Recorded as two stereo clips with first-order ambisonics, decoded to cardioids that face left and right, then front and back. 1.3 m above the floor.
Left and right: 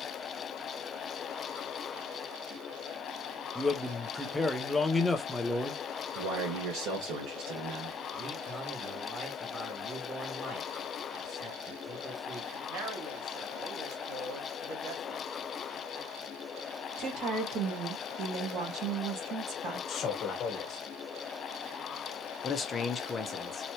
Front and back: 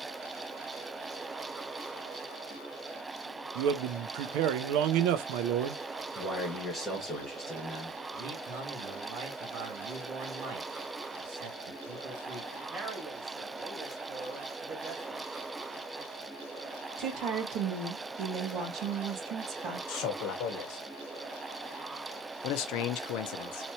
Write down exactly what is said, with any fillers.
You have been preparing long enough, my lord. Why are you yourself so interested in that? We come in the light of our newborn life, set to total freedom. Too tired to move, he lay watching the western sky. So What a strange coincidence.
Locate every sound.
3.5 s a man speaking: 175° left, 0.6 m
6.2 s a man speaking: 75° right, 1.5 m
8.1 s a man speaking: 155° right, 1.9 m
12.5 s a man speaking: 100° right, 1.8 m
17.0 s a woman speaking: 130° right, 1.5 m
19.9 s a man speaking: 30° left, 0.9 m
22.4 s a man speaking: 15° left, 0.6 m